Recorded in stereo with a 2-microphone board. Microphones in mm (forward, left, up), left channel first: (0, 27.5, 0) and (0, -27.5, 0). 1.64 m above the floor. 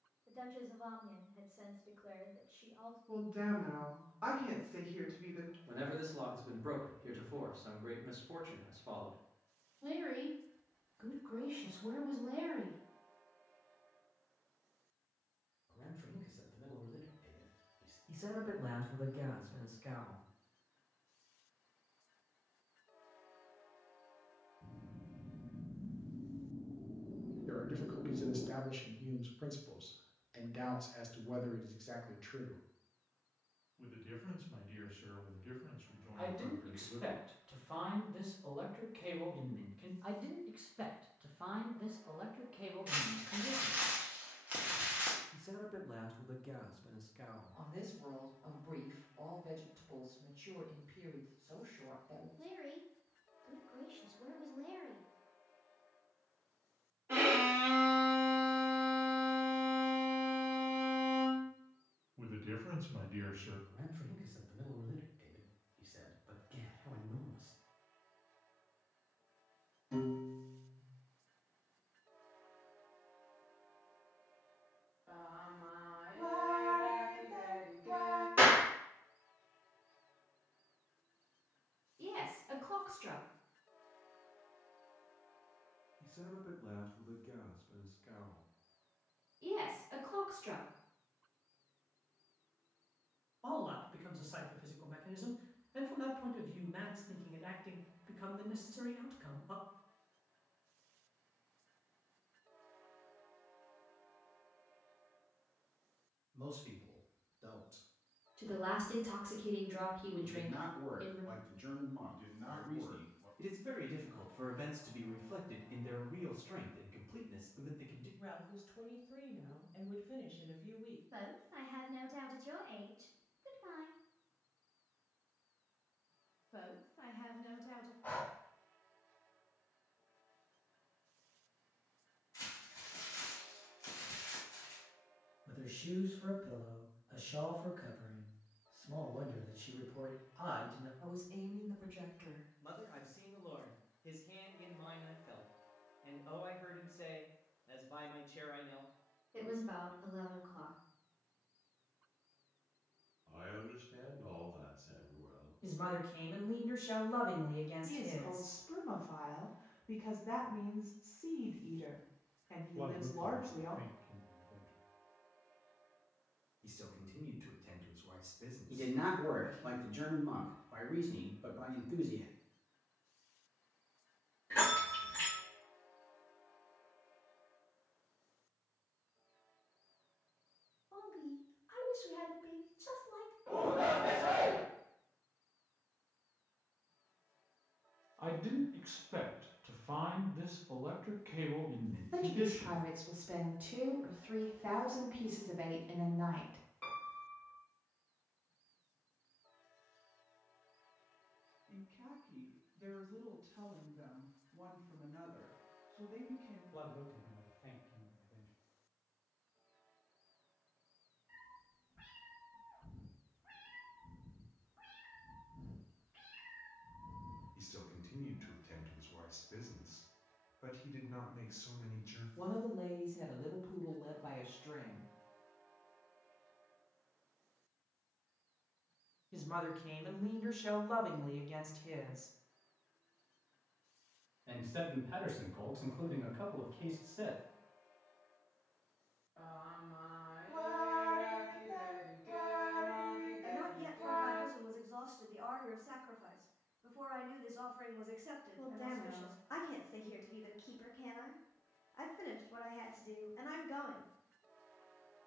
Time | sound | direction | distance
0.3 | a woman speaking | 25° right (ahead or behind) | 1.1 m
3.1 | a woman speaking | 20° right (ahead or behind) | 0.9 m
5.7 | a man speaking | 80° right | 0.9 m
9.8 | a woman speaking | 15° right (ahead or behind) | 1.4 m
15.7 | a man speaking | 80° left | 0.8 m
18.1 | a man speaking | 45° right (ahead or behind) | 0.8 m
24.6 | a whoosh | centre (ahead or behind) | 1.6 m
27.5 | a man speaking | 5° left (ahead or behind) | 0.6 m
33.8 | a man speaking | 15° left (ahead or behind) | 1.0 m
36.1 | a man speaking | 10° right (ahead or behind) | 1.1 m
40.0 | a man speaking | 20° right (ahead or behind) | 0.6 m
42.9 | crumpling | 25° right (ahead or behind) | 0.7 m
45.3 | a man speaking | centre (ahead or behind) | 0.6 m
47.5 | a woman speaking | 65° right (ahead or behind) | 1.5 m
52.4 | a woman speaking | centre (ahead or behind) | 0.7 m
57.1 | a violin | 45° right (ahead or behind) | 0.8 m
62.2 | a man speaking | 60° right (ahead or behind) | 0.7 m
63.7 | a man speaking | 25° right (ahead or behind) | 0.9 m
69.9 | a piano | centre (ahead or behind) | 1.1 m
75.1 | singing | 30° right (ahead or behind) | 0.7 m
78.4 | a clap | 40° right (ahead or behind) | 1.2 m
82.0 | a woman speaking | 50° right (ahead or behind) | 0.8 m
86.0 | a man speaking | 25° left (ahead or behind) | 0.6 m
89.4 | a woman speaking | 80° right | 1.4 m
93.4 | a man speaking | 5° right (ahead or behind) | 1.0 m
106.3 | a man speaking | 60° right (ahead or behind) | 0.9 m
108.4 | a woman speaking | 25° right (ahead or behind) | 0.9 m
110.2 | a man speaking | 20° right (ahead or behind) | 1.1 m
112.1 | a man speaking | 75° right (ahead or behind) | 1.5 m
113.4 | a man speaking | 75° right (ahead or behind) | 1.3 m
118.2 | a woman speaking | 15° left (ahead or behind) | 0.9 m
121.1 | a woman speaking | 80° right | 0.8 m
126.5 | a woman speaking | 70° left (ahead or behind) | 0.6 m
128.0 | breathing | 30° left (ahead or behind) | 0.5 m
132.3 | crumpling | 85° left | 1.0 m
135.5 | a man speaking | 70° right (ahead or behind) | 1.6 m
141.0 | a woman speaking | 30° right (ahead or behind) | 1.2 m
142.6 | a man speaking | 55° left (ahead or behind) | 0.6 m
149.3 | a woman speaking | 35° right (ahead or behind) | 1.1 m
153.3 | a man speaking | 80° right | 1.4 m
155.6 | a woman speaking | 80° left | 0.8 m
157.8 | a woman speaking | 65° left (ahead or behind) | 0.6 m
162.8 | a man speaking | 55° right (ahead or behind) | 0.7 m
166.6 | a man speaking | 70° right (ahead or behind) | 1.1 m
168.7 | a man speaking | 80° right | 1.3 m
174.5 | a bell | 40° left (ahead or behind) | 1.1 m
180.9 | a woman speaking | 50° left (ahead or behind) | 0.8 m
183.5 | a shout | 25° right (ahead or behind) | 1.2 m
188.2 | a man speaking | 50° right (ahead or behind) | 0.7 m
192.1 | a woman speaking | 25° right (ahead or behind) | 0.8 m
196.8 | a piano | 25° left (ahead or behind) | 0.7 m
201.7 | a woman speaking | 70° right (ahead or behind) | 1.6 m
206.7 | a man speaking | 75° left (ahead or behind) | 0.8 m
211.3 | a cat meowing | 25° right (ahead or behind) | 1.1 m
217.6 | a man speaking | 55° left (ahead or behind) | 0.7 m
222.4 | a woman speaking | 35° left (ahead or behind) | 0.5 m
229.3 | a woman speaking | 5° left (ahead or behind) | 0.6 m
234.5 | a man speaking | 70° right (ahead or behind) | 1.5 m
239.4 | singing | 20° left (ahead or behind) | 1.3 m
243.4 | a woman speaking | 70° right (ahead or behind) | 1.0 m
248.6 | a woman speaking | 65° left (ahead or behind) | 0.6 m